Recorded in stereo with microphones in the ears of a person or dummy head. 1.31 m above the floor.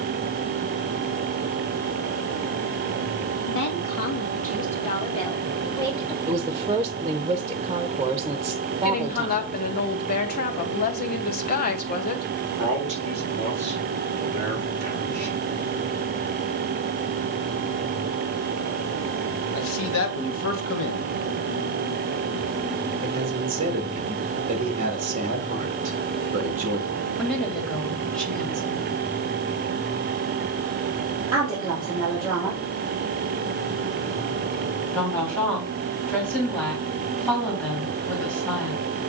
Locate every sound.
3.5 s a woman speaking: 60° left (ahead or behind), 1.6 m; by 6.2 s 15° left (ahead or behind), 2 m
6.3 s a woman speaking: 20° right (ahead or behind), 0.7 m
8.8 s a woman speaking: 45° left (ahead or behind), 1.0 m
12.6 s a man speaking: 35° right (ahead or behind), 3 m
19.5 s a man speaking: 70° left (ahead or behind), 1.6 m
23.0 s a man speaking: 45° right (ahead or behind), 2.5 m
27.2 s a woman speaking: centre (ahead or behind), 2.5 m
31.3 s a woman speaking: 25° right (ahead or behind), 3.5 m
35.0 s a woman speaking: 5° left (ahead or behind), 2.5 m